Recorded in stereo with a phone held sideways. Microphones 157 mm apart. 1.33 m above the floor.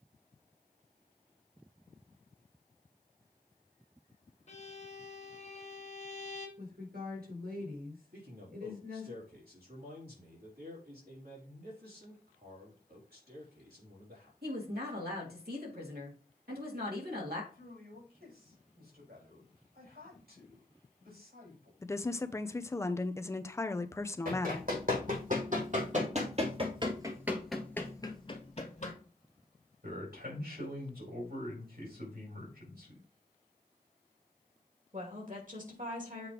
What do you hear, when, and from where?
4.5 s a violin: 45° left (ahead or behind), 1.0 m
6.6 s a woman speaking: 80° right, 4.5 m
8.1 s a man speaking: 85° right, 3.5 m
14.4 s a woman speaking: 85° right, 2 m
17.5 s a man speaking: 90° right, 5 m
21.8 s a woman speaking: 15° left (ahead or behind), 0.6 m
24.2 s running footsteps: 65° right (ahead or behind), 4 m; by 28.9 s 50° left (ahead or behind), 2 m
29.8 s a man speaking: 90° right, 4.5 m
34.9 s a woman speaking: 60° right (ahead or behind), 2.5 m